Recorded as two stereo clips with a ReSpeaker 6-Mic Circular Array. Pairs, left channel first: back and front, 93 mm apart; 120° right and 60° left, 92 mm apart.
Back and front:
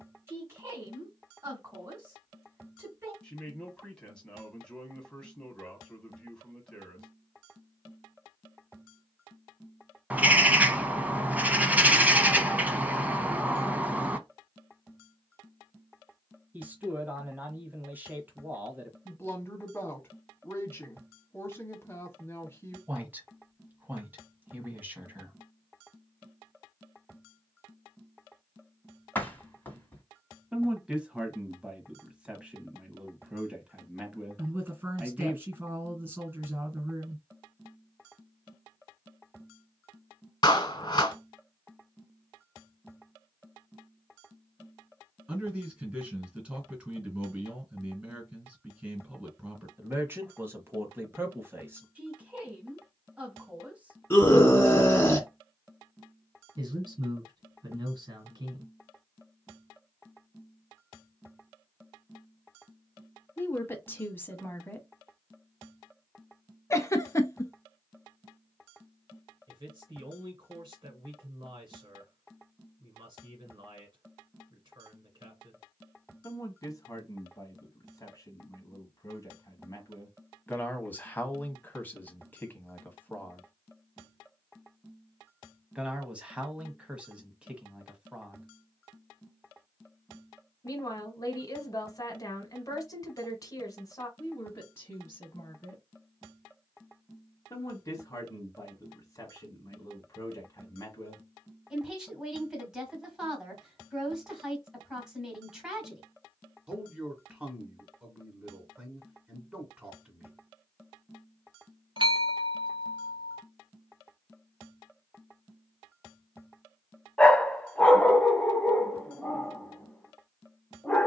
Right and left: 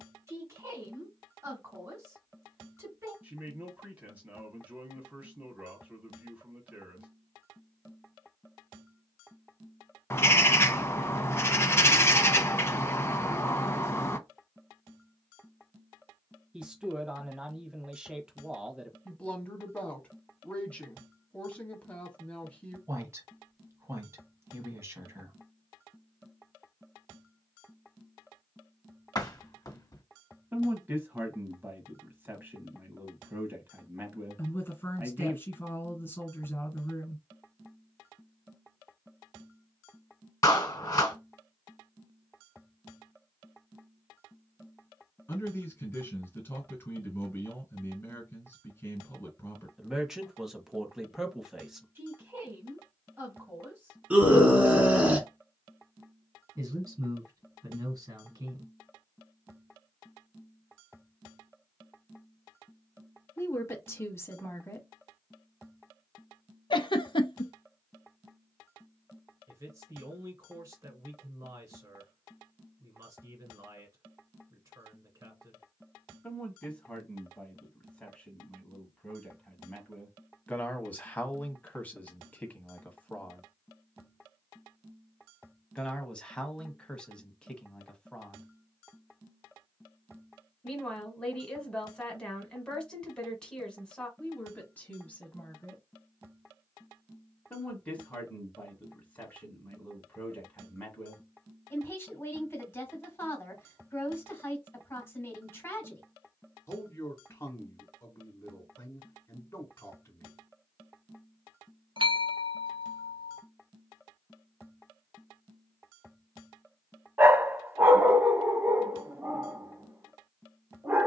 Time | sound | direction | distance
0.3 | a woman speaking | 35° left | 1.7 m
3.2 | a man speaking | 110° left | 1.2 m
10.1 | a bird | 70° right | 0.5 m
16.5 | a man speaking | straight ahead | 1.1 m
19.1 | a woman speaking | 175° right | 1.1 m
22.9 | a woman speaking | 45° left | 1.1 m
29.1 | a door slam | 120° right | 1.5 m
30.5 | a man speaking | 60° left | 1.0 m
34.4 | a woman speaking | 65° right | 2 m
40.4 | a clap | 160° right | 1.6 m
45.3 | a man speaking | 70° right | 2 m
49.8 | a man speaking | 20° right | 1.0 m
52.0 | a woman speaking | 55° left | 1.5 m
54.1 | a scream | 125° left | 1.9 m
56.6 | a man speaking | 25° left | 1.9 m
63.4 | a woman speaking | 140° right | 1.0 m
66.7 | a giggle | 125° right | 0.6 m
69.5 | a man speaking | 25° left | 1.6 m
76.2 | a man speaking | 170° left | 1.4 m
80.5 | a man speaking | 155° right | 1.0 m
85.8 | a man speaking | 60° right | 1.0 m
90.6 | a woman speaking | 165° left | 1.2 m
94.2 | a woman speaking | 170° right | 1.1 m
97.5 | a man speaking | straight behind | 1.3 m
101.7 | a woman speaking | 75° right | 1.8 m
106.7 | a man speaking | 70° right | 1.4 m
112.0 | a bell | 35° left | 0.8 m
117.2 | a dog barking | 110° left | 0.5 m